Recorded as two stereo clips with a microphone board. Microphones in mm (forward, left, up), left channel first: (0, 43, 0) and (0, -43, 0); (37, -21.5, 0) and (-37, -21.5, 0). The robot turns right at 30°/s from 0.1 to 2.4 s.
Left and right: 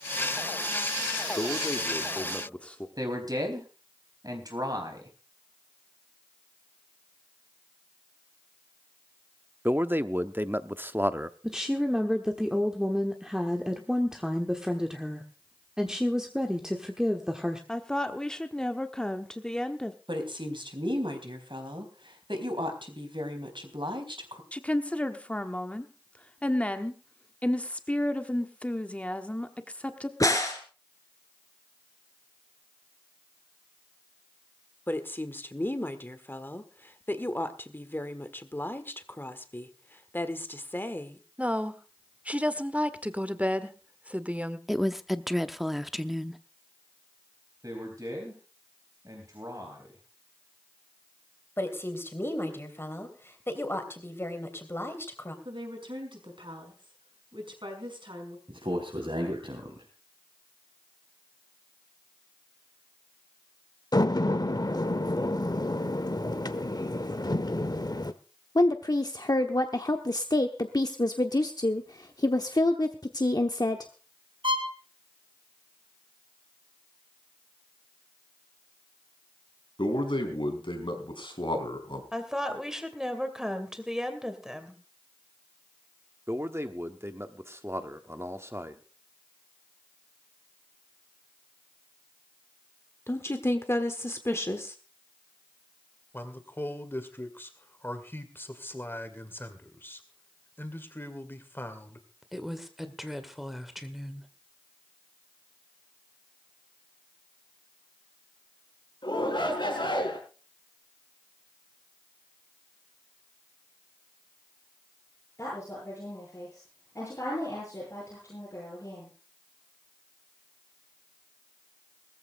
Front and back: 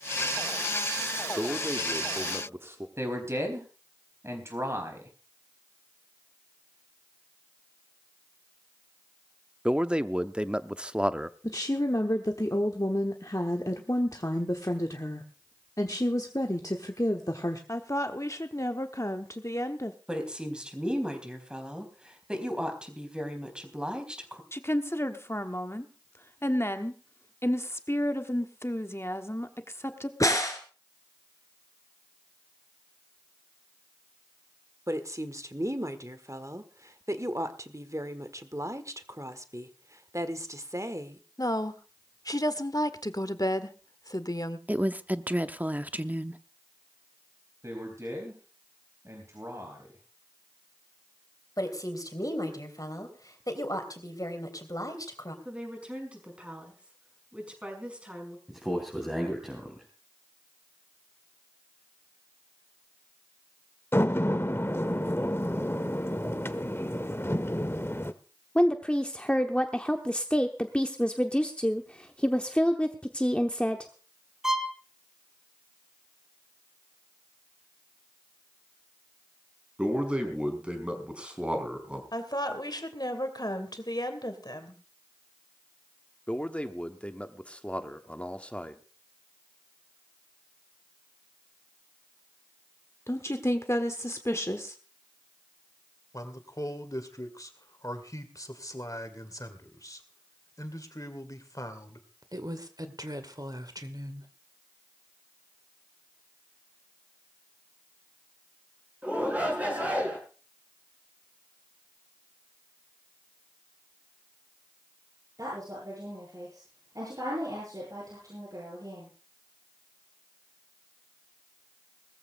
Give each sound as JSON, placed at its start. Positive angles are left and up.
{"t": 1.4, "sound": "a man speaking", "azimuth_deg": 125, "distance_m": 1.4}
{"t": 3.0, "sound": "a man speaking", "azimuth_deg": -130, "distance_m": 4.5}
{"t": 9.7, "sound": "a man speaking", "azimuth_deg": -120, "distance_m": 0.6}
{"t": 11.4, "sound": "a woman speaking", "azimuth_deg": -10, "distance_m": 1.2}
{"t": 17.7, "sound": "a woman speaking", "azimuth_deg": 10, "distance_m": 0.9}
{"t": 20.1, "sound": "a woman speaking", "azimuth_deg": -105, "distance_m": 4.0}
{"t": 24.5, "sound": "a woman speaking", "azimuth_deg": 25, "distance_m": 1.3}
{"t": 30.2, "sound": "a crack", "azimuth_deg": 40, "distance_m": 2.5}
{"t": 34.9, "sound": "a woman speaking", "azimuth_deg": 150, "distance_m": 1.5}
{"t": 41.4, "sound": "a woman speaking", "azimuth_deg": -20, "distance_m": 1.2}
{"t": 44.7, "sound": "a woman speaking", "azimuth_deg": -170, "distance_m": 0.8}
{"t": 47.6, "sound": "a man speaking", "azimuth_deg": -135, "distance_m": 4.0}
{"t": 51.6, "sound": "a woman speaking", "azimuth_deg": 30, "distance_m": 3.0}
{"t": 55.5, "sound": "a woman speaking", "azimuth_deg": -105, "distance_m": 5.5}
{"t": 58.5, "sound": "a man speaking", "azimuth_deg": -95, "distance_m": 3.5}
{"t": 63.9, "sound": "a door slam", "azimuth_deg": 55, "distance_m": 0.9}
{"t": 68.5, "sound": "a woman speaking", "azimuth_deg": 70, "distance_m": 0.9}
{"t": 74.4, "sound": "a violin", "azimuth_deg": -95, "distance_m": 2.5}
{"t": 79.8, "sound": "a man speaking", "azimuth_deg": 105, "distance_m": 4.5}
{"t": 82.1, "sound": "a woman speaking", "azimuth_deg": -5, "distance_m": 2.5}
{"t": 86.3, "sound": "a man speaking", "azimuth_deg": -60, "distance_m": 1.3}
{"t": 93.1, "sound": "a woman speaking", "azimuth_deg": 40, "distance_m": 1.4}
{"t": 96.1, "sound": "a man speaking", "azimuth_deg": 30, "distance_m": 2.0}
{"t": 102.2, "sound": "a woman speaking", "azimuth_deg": -175, "distance_m": 2.0}
{"t": 109.0, "sound": "a shout", "azimuth_deg": 110, "distance_m": 6.5}
{"t": 115.4, "sound": "a woman speaking", "azimuth_deg": 145, "distance_m": 9.5}